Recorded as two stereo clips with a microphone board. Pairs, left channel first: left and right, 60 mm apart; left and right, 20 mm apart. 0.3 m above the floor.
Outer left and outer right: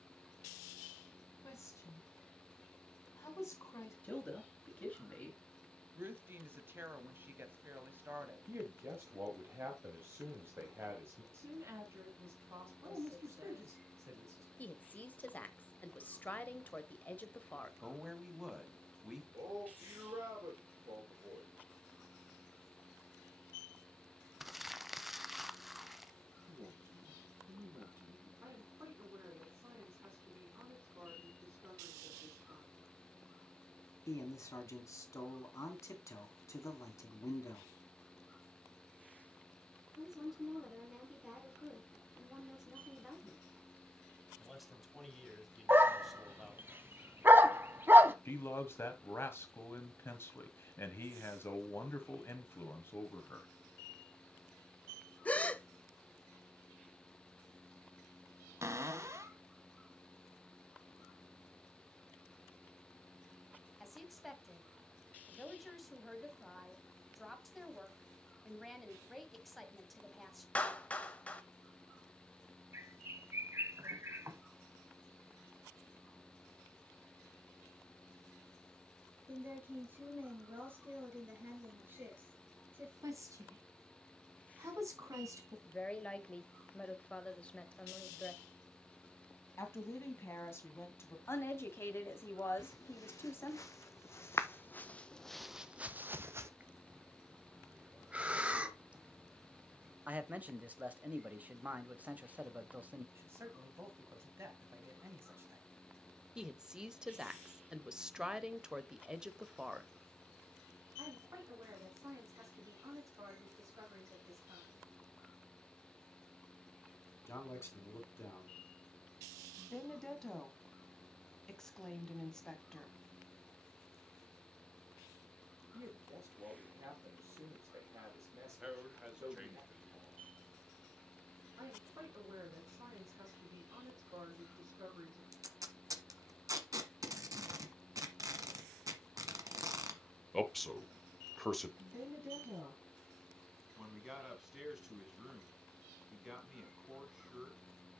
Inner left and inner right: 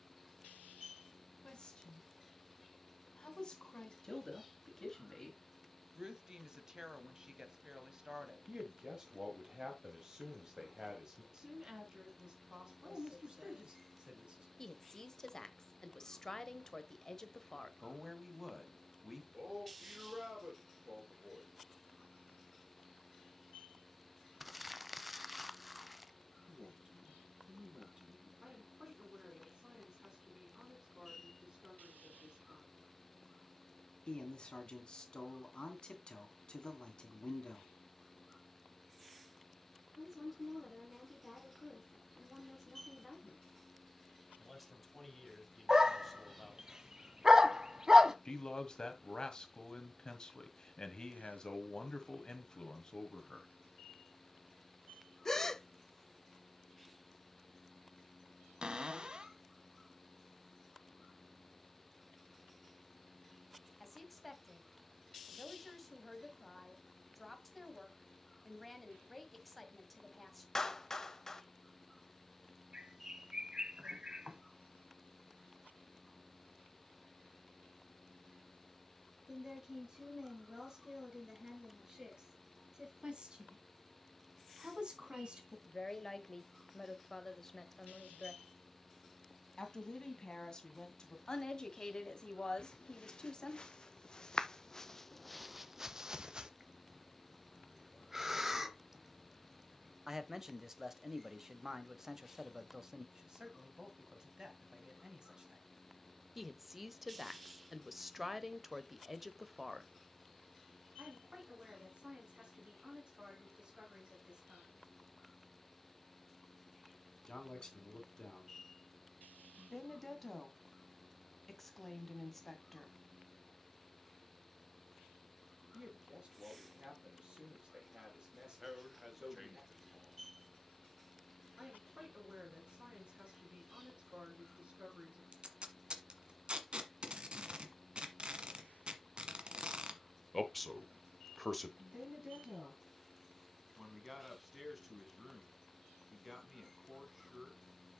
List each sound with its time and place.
1.4 s a woman speaking: 50° left (ahead or behind), 2.5 m
4.0 s a man speaking: 25° left (ahead or behind), 4 m
6.0 s a woman speaking: 40° right (ahead or behind), 1.4 m
8.5 s a man speaking: 40° right (ahead or behind), 1.7 m
11.3 s a woman speaking: 50° right (ahead or behind), 3 m
12.8 s a man speaking: 55° right (ahead or behind), 4 m
14.6 s a woman speaking: 25° left (ahead or behind), 1.0 m
17.8 s a man speaking: 10° right (ahead or behind), 1.5 m
19.3 s a man speaking: 80° right, 4.5 m
24.4 s crumpling: 5° right (ahead or behind), 0.5 m
26.5 s a man speaking: 55° right (ahead or behind), 4.5 m
28.4 s a woman speaking: 45° right (ahead or behind), 3 m
34.1 s a man speaking: 55° left (ahead or behind), 2.5 m
40.0 s a woman speaking: 10° right (ahead or behind), 3 m
44.4 s a man speaking: centre (ahead or behind), 2.5 m
45.7 s a dog barking: 35° right (ahead or behind), 0.9 m
48.2 s a man speaking: 40° left (ahead or behind), 1.8 m
55.2 s a gasp: 20° left (ahead or behind), 0.5 m
58.6 s a cupboard door: 55° right (ahead or behind), 0.8 m
63.8 s a woman speaking: centre (ahead or behind), 1.8 m
70.5 s a clap: 25° left (ahead or behind), 1.0 m
72.7 s a bird: 45° right (ahead or behind), 0.8 m
79.3 s a woman speaking: 35° right (ahead or behind), 4.5 m
83.0 s a woman speaking: 60° right (ahead or behind), 3 m
85.7 s a woman speaking: 20° left (ahead or behind), 1.1 m
89.6 s a woman speaking: 45° left (ahead or behind), 2 m
91.3 s a woman speaking: 45° left (ahead or behind), 1.8 m
92.6 s footsteps: 65° left (ahead or behind), 1.6 m; by 96.5 s 50° right (ahead or behind), 0.7 m
96.6 s breathing: 20° right (ahead or behind), 1.0 m
100.1 s a man speaking: 30° right (ahead or behind), 1.1 m
103.2 s a man speaking: 45° right (ahead or behind), 2.5 m
106.3 s a woman speaking: 15° right (ahead or behind), 0.9 m
111.0 s a woman speaking: 65° right (ahead or behind), 3 m
117.3 s a man speaking: 45° left (ahead or behind), 3 m
119.6 s a woman speaking: 10° left (ahead or behind), 1.9 m
125.7 s a man speaking: 55° right (ahead or behind), 5 m
128.6 s a man speaking: 15° right (ahead or behind), 1.8 m
131.6 s a woman speaking: 75° right (ahead or behind), 4 m
135.3 s tape being pulled: 75° right (ahead or behind), 1.4 m
140.3 s a man speaking: centre (ahead or behind), 0.9 m
141.8 s a woman speaking: 45° right (ahead or behind), 5.5 m
143.8 s a man speaking: 10° right (ahead or behind), 2.5 m